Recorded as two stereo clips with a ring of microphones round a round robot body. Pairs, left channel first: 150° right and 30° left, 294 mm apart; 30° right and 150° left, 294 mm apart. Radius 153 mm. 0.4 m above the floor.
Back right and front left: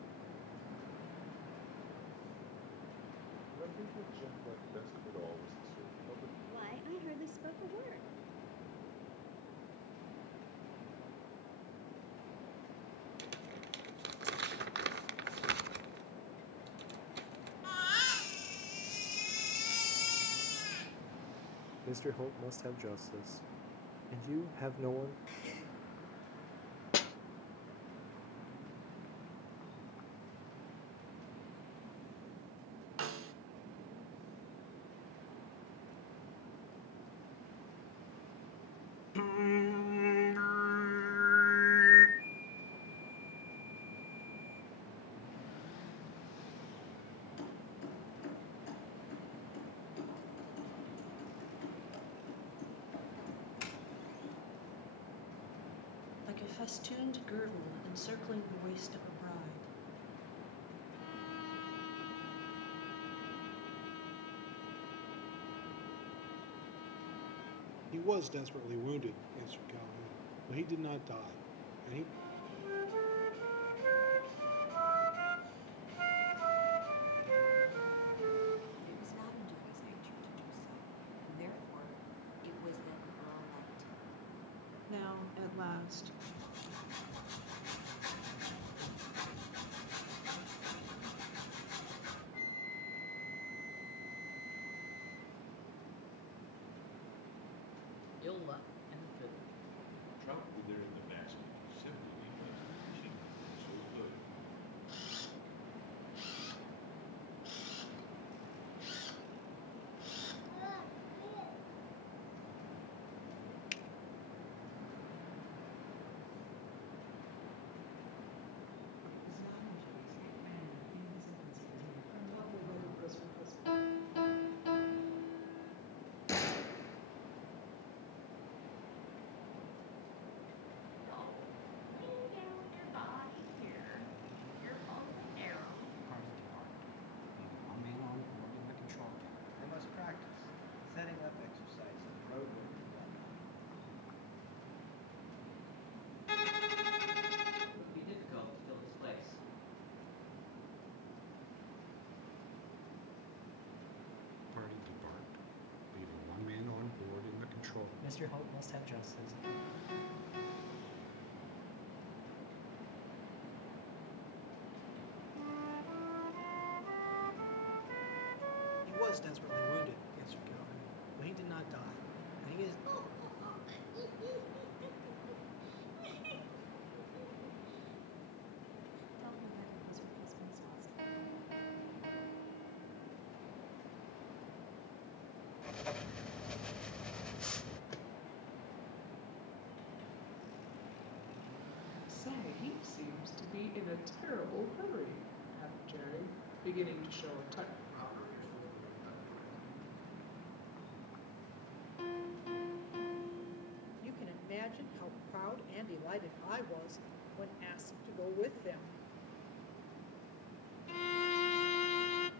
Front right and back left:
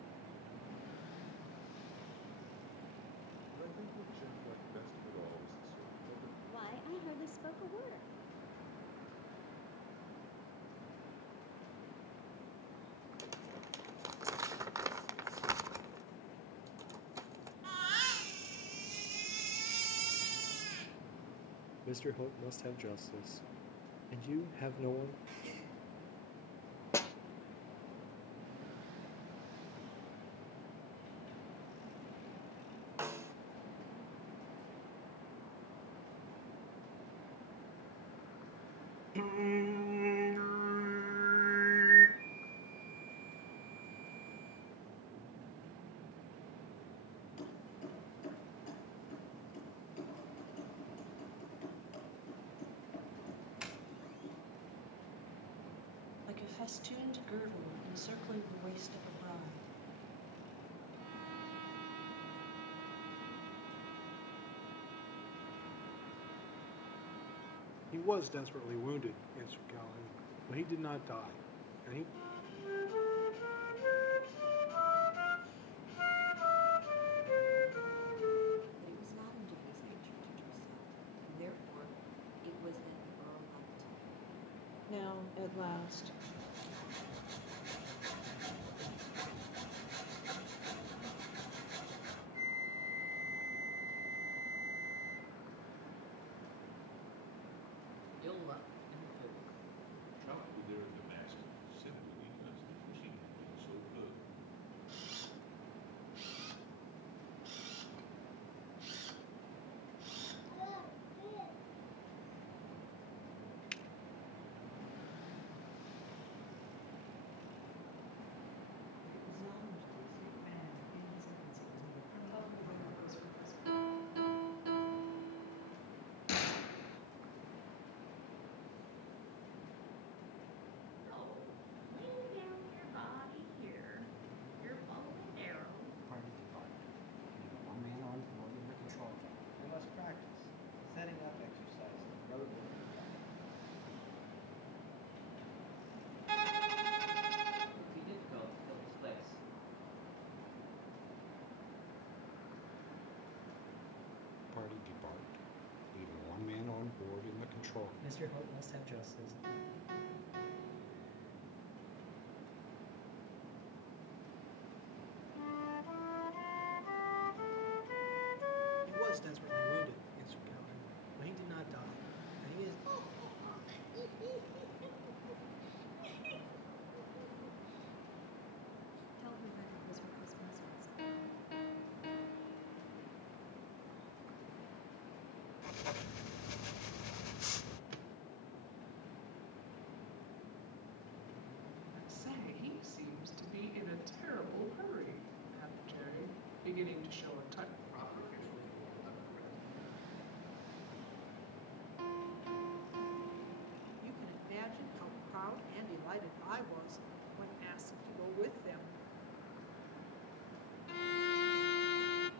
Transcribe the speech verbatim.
Remember the gym that best would always serve nobody? Why, I hardly spoke a word. Mister Holt must have justice. And you have no one? Like a festooned girdle encircling the waist of a bride. He was desperately wounded, answered Callahan, but he did not die. And he... But it was not in Dupé's nature to do so, and therefore it was that the Earl liked him. Now, at last... Ill luck and fiddle. Trout were there in the basket, simply because the fishing had been so good. But it was not in Joey's nature. And he was investigating the criminal. Oh my god, press, press, press. They must practice, setting up exercises, road work, and whatnot. It would be difficult to fill his place. Party debarked, leaving one man on board in the control. Mister Holt must have justice. He was desperately wounded, answered Callahan, but he did not die. And he is... Tell her that it was her husband's loss. Say, he seems to be in a terrible hurry, added Jerry, beginning to show a type. The proper officials will conduct the rest. You can imagine how proud and delighted I was when asked to go with them.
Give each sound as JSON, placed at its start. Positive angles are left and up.
{"t": 3.5, "sound": "a man speaking", "azimuth_deg": 105, "distance_m": 1.7}
{"t": 6.5, "sound": "a woman speaking", "azimuth_deg": 15, "distance_m": 1.1}
{"t": 13.2, "sound": "crumpling", "azimuth_deg": 75, "distance_m": 0.7}
{"t": 17.6, "sound": "a baby crying", "azimuth_deg": 170, "distance_m": 3.0}
{"t": 21.9, "sound": "a man speaking", "azimuth_deg": -40, "distance_m": 0.8}
{"t": 25.3, "sound": "a gasp", "azimuth_deg": -175, "distance_m": 5.5}
{"t": 26.9, "sound": "a snare drum", "azimuth_deg": -110, "distance_m": 1.0}
{"t": 33.0, "sound": "a snare drum", "azimuth_deg": 70, "distance_m": 0.7}
{"t": 39.1, "sound": "singing", "azimuth_deg": -155, "distance_m": 1.7}
{"t": 42.2, "sound": "a flute", "azimuth_deg": 115, "distance_m": 2.5}
{"t": 47.4, "sound": "keys jangling", "azimuth_deg": -95, "distance_m": 7.0}
{"t": 53.6, "sound": "a doorbell", "azimuth_deg": -125, "distance_m": 4.0}
{"t": 56.3, "sound": "a woman speaking", "azimuth_deg": 170, "distance_m": 3.0}
{"t": 60.9, "sound": "a violin", "azimuth_deg": 170, "distance_m": 2.0}
{"t": 67.9, "sound": "a man speaking", "azimuth_deg": 45, "distance_m": 0.9}
{"t": 72.1, "sound": "a flute", "azimuth_deg": 5, "distance_m": 1.6}
{"t": 78.8, "sound": "a woman speaking", "azimuth_deg": -165, "distance_m": 4.0}
{"t": 84.9, "sound": "a woman speaking", "azimuth_deg": 35, "distance_m": 1.1}
{"t": 86.2, "sound": "sawing", "azimuth_deg": -155, "distance_m": 7.5}
{"t": 92.3, "sound": "a flute", "azimuth_deg": -135, "distance_m": 1.8}
{"t": 98.2, "sound": "a man speaking", "azimuth_deg": 165, "distance_m": 2.5}
{"t": 100.2, "sound": "a man speaking", "azimuth_deg": 180, "distance_m": 9.5}
{"t": 104.9, "sound": "a camera shutter", "azimuth_deg": 165, "distance_m": 3.5}
{"t": 110.5, "sound": "a child speaking", "azimuth_deg": -100, "distance_m": 4.0}
{"t": 113.7, "sound": "a finger snap", "azimuth_deg": -115, "distance_m": 0.9}
{"t": 119.0, "sound": "a woman speaking", "azimuth_deg": -130, "distance_m": 9.5}
{"t": 120.4, "sound": "a man speaking", "azimuth_deg": -20, "distance_m": 3.5}
{"t": 122.3, "sound": "a woman speaking", "azimuth_deg": -45, "distance_m": 9.0}
{"t": 123.7, "sound": "a piano", "azimuth_deg": -170, "distance_m": 10.0}
{"t": 126.3, "sound": "a gunshot", "azimuth_deg": -70, "distance_m": 1.4}
{"t": 131.1, "sound": "a woman speaking", "azimuth_deg": -160, "distance_m": 6.5}
{"t": 136.1, "sound": "a man speaking", "azimuth_deg": -130, "distance_m": 3.0}
{"t": 139.6, "sound": "a man speaking", "azimuth_deg": -95, "distance_m": 3.0}
{"t": 146.3, "sound": "a violin", "azimuth_deg": 150, "distance_m": 1.3}
{"t": 147.8, "sound": "a man speaking", "azimuth_deg": -170, "distance_m": 5.0}
{"t": 154.5, "sound": "a man speaking", "azimuth_deg": 25, "distance_m": 1.4}
{"t": 158.0, "sound": "a man speaking", "azimuth_deg": -155, "distance_m": 2.5}
{"t": 159.4, "sound": "a piano", "azimuth_deg": 150, "distance_m": 5.5}
{"t": 165.3, "sound": "a flute", "azimuth_deg": -5, "distance_m": 0.5}
{"t": 168.9, "sound": "a man speaking", "azimuth_deg": -170, "distance_m": 1.7}
{"t": 172.8, "sound": "laughter", "azimuth_deg": 95, "distance_m": 3.0}
{"t": 179.2, "sound": "a woman speaking", "azimuth_deg": 10, "distance_m": 3.0}
{"t": 181.0, "sound": "a piano", "azimuth_deg": 30, "distance_m": 3.0}
{"t": 185.6, "sound": "writing", "azimuth_deg": -65, "distance_m": 0.6}
{"t": 187.9, "sound": "a microwave", "azimuth_deg": 135, "distance_m": 0.9}
{"t": 191.9, "sound": "a woman speaking", "azimuth_deg": 135, "distance_m": 6.5}
{"t": 197.8, "sound": "a man speaking", "azimuth_deg": -15, "distance_m": 8.5}
{"t": 202.0, "sound": "a piano", "azimuth_deg": 140, "distance_m": 2.0}
{"t": 204.0, "sound": "a woman speaking", "azimuth_deg": 150, "distance_m": 1.6}
{"t": 210.9, "sound": "a violin", "azimuth_deg": -85, "distance_m": 0.7}